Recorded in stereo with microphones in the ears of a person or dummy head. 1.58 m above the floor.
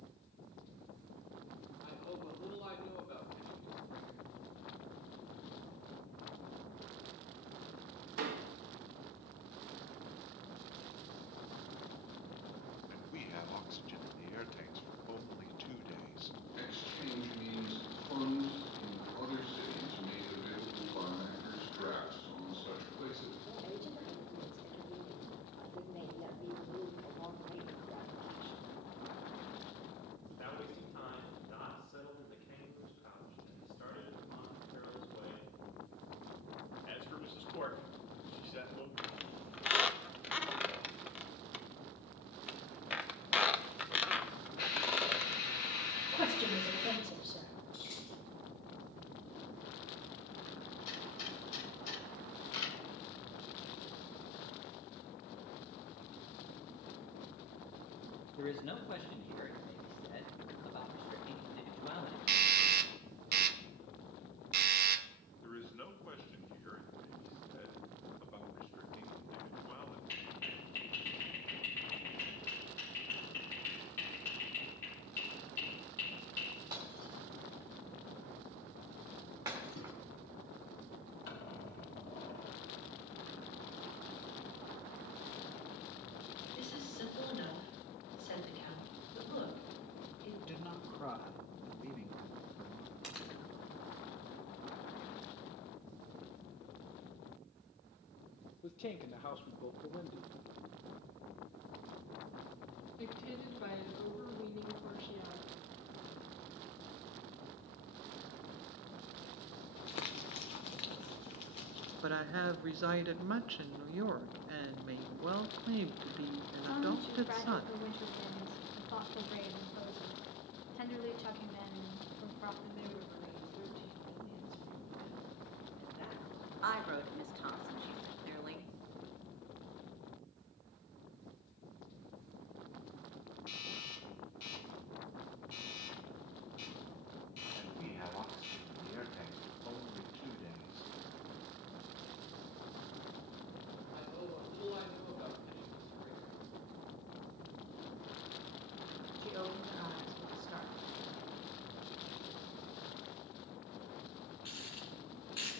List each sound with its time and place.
1.8 s a man speaking: 55° left (ahead or behind), 4 m
8.2 s a door slam: 50° right (ahead or behind), 0.5 m
12.9 s a man speaking: 65° left (ahead or behind), 0.9 m
16.6 s a man speaking: 70° left (ahead or behind), 6 m
23.4 s a woman speaking: 15° left (ahead or behind), 4.5 m
30.3 s a man speaking: 60° left (ahead or behind), 3 m
36.9 s a man speaking: 45° left (ahead or behind), 1.7 m
39.0 s a squeak: 10° left (ahead or behind), 0.8 m
44.6 s a hiss: 55° left (ahead or behind), 5.5 m
46.0 s a woman speaking: 20° left (ahead or behind), 3 m
47.7 s keys jangling: 75° left (ahead or behind), 6.5 m
50.8 s a gunshot: 60° left (ahead or behind), 3 m
52.5 s a camera shutter: 40° left (ahead or behind), 2.5 m
58.4 s a man speaking: 55° left (ahead or behind), 1.2 m
62.3 s a doorbell: 50° right (ahead or behind), 0.5 m
65.4 s a man speaking: 10° left (ahead or behind), 1.7 m
70.1 s a clap: 15° left (ahead or behind), 4 m
76.7 s breaking glass: 25° right (ahead or behind), 1.3 m
79.8 s a thud: 65° left (ahead or behind), 7.5 m
81.3 s a squeak: 70° left (ahead or behind), 2.5 m
86.5 s a woman speaking: 80° left, 6 m
90.4 s a man speaking: 15° left (ahead or behind), 1.3 m
93.0 s a finger snap: 5° right (ahead or behind), 2 m
98.6 s a man speaking: 50° left (ahead or behind), 0.8 m
103.0 s a woman speaking: 70° left (ahead or behind), 4 m
109.8 s crumpling: 30° left (ahead or behind), 0.7 m
112.0 s a woman speaking: 75° right (ahead or behind), 0.5 m
116.6 s a woman speaking: 50° left (ahead or behind), 1.0 m
122.6 s a woman speaking: 50° left (ahead or behind), 5.5 m
126.6 s a woman speaking: 65° right (ahead or behind), 0.9 m
133.5 s a doorbell: 65° left (ahead or behind), 2.5 m
137.6 s a man speaking: 10° left (ahead or behind), 1.4 m
143.9 s a man speaking: 70° left (ahead or behind), 7 m
149.2 s a woman speaking: 25° right (ahead or behind), 1.4 m
154.4 s a rattle: 30° left (ahead or behind), 3 m